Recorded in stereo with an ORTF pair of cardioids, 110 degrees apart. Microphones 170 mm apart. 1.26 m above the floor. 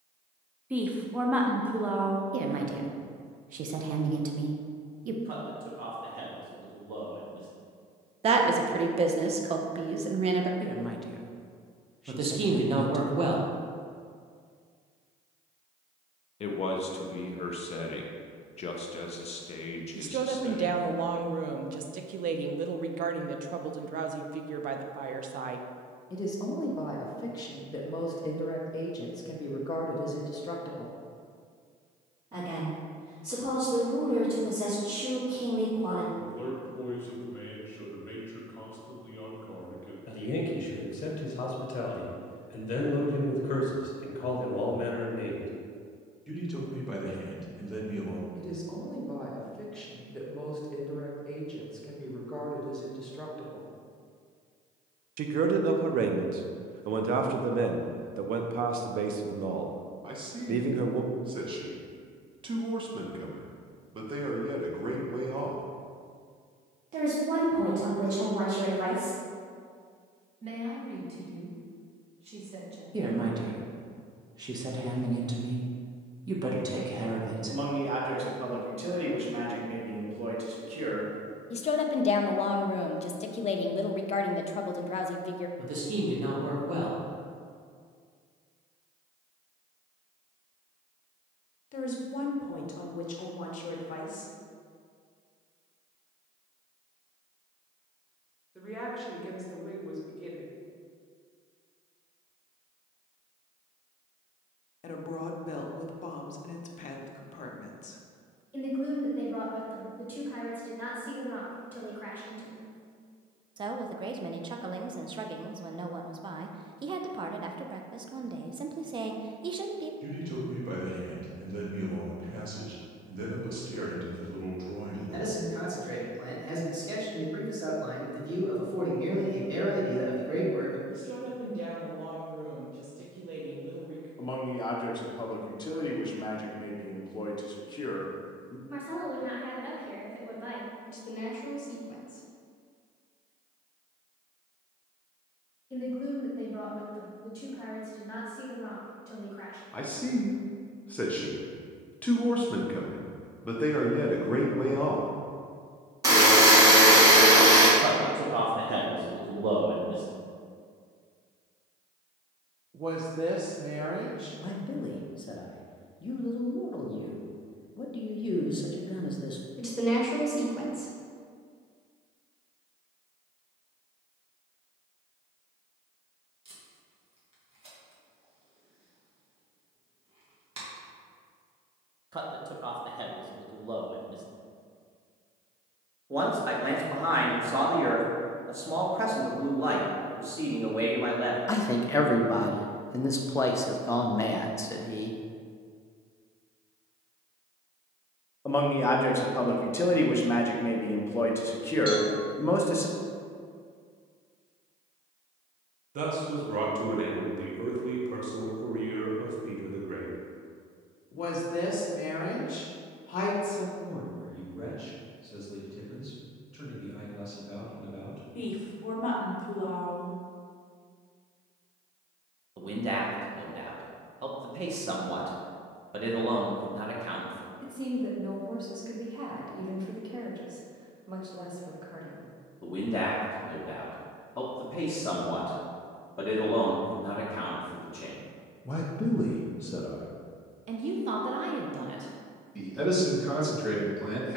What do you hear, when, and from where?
0.7 s a woman speaking: 10° right, 0.7 m
2.3 s a woman speaking: 55° right, 0.7 m
5.2 s a man speaking: 65° right, 1.6 m
8.2 s a woman speaking: 40° right, 0.6 m
10.6 s a woman speaking: straight ahead, 0.6 m
12.1 s a man speaking: 40° right, 0.7 m
16.4 s a man speaking: 40° left, 0.5 m
19.9 s a woman speaking: 60° right, 0.5 m
26.1 s a woman speaking: 25° left, 0.6 m
32.3 s a woman speaking: 35° right, 1.6 m
36.1 s a man speaking: 15° left, 1.3 m
40.1 s a man speaking: 55° left, 1.1 m
46.3 s a man speaking: straight ahead, 1.2 m
48.4 s a woman speaking: 5° left, 1.3 m
55.2 s a man speaking: 65° right, 0.6 m
60.0 s a man speaking: 30° right, 0.8 m
66.9 s a woman speaking: 55° right, 1.1 m
70.4 s a woman speaking: 40° right, 1.5 m
72.9 s a woman speaking: 25° right, 0.9 m
77.5 s a man speaking: 40° right, 1.2 m
81.5 s a woman speaking: 45° left, 0.5 m
85.6 s a man speaking: 55° right, 1.5 m
91.7 s a woman speaking: 55° left, 0.9 m
98.5 s a woman speaking: straight ahead, 1.4 m
104.8 s a woman speaking: 50° left, 0.7 m
108.5 s a woman speaking: 15° right, 1.9 m
113.6 s a woman speaking: 30° right, 0.5 m
120.0 s a man speaking: 65° right, 1.5 m
124.9 s a man speaking: 25° right, 1.9 m
130.9 s a woman speaking: 65° right, 0.8 m
134.2 s a man speaking: 25° left, 0.8 m
138.7 s a woman speaking: 10° right, 1.5 m
140.8 s a woman speaking: 55° left, 1.1 m
145.7 s a woman speaking: 10° left, 1.4 m
149.7 s a man speaking: 10° left, 0.6 m
156.0 s a buzzer: 25° right, 1.6 m
157.8 s a man speaking: 60° right, 0.8 m
162.7 s a woman speaking: 30° right, 0.6 m
164.4 s a man speaking: 30° left, 0.7 m
169.6 s a woman speaking: straight ahead, 1.5 m
176.4 s tape being pulled: 40° right, 1.5 m
182.1 s a man speaking: 25° right, 0.7 m
186.1 s a man speaking: 20° right, 1.2 m
191.5 s a man speaking: 20° left, 0.6 m
198.4 s a man speaking: 15° left, 0.7 m
201.9 s a cowbell: 35° right, 1.1 m
205.9 s a man speaking: 55° right, 0.9 m
211.1 s a woman speaking: 60° left, 0.8 m
213.8 s a man speaking: straight ahead, 1.5 m
218.3 s a woman speaking: 55° left, 0.9 m
222.6 s a man speaking: 45° right, 1.0 m
227.6 s a woman speaking: 25° right, 1.2 m
232.6 s a man speaking: 15° left, 0.9 m
238.7 s a man speaking: 15° left, 0.6 m
240.7 s a woman speaking: 50° right, 0.6 m
242.6 s a man speaking: 5° right, 2.0 m